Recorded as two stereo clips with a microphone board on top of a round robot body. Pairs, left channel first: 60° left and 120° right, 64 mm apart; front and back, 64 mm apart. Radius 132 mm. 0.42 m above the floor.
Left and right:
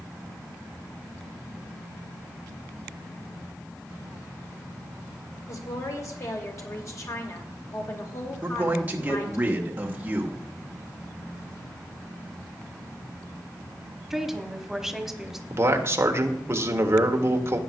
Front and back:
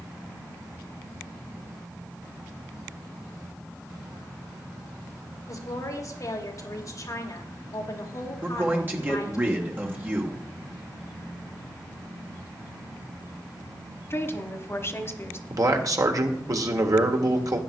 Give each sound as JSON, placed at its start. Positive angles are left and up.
{"t": 5.5, "sound": "a woman speaking", "azimuth_deg": 30, "distance_m": 2.5}
{"t": 8.4, "sound": "a man speaking", "azimuth_deg": -160, "distance_m": 1.6}
{"t": 14.1, "sound": "a woman speaking", "azimuth_deg": -40, "distance_m": 1.4}
{"t": 15.5, "sound": "a man speaking", "azimuth_deg": -165, "distance_m": 1.6}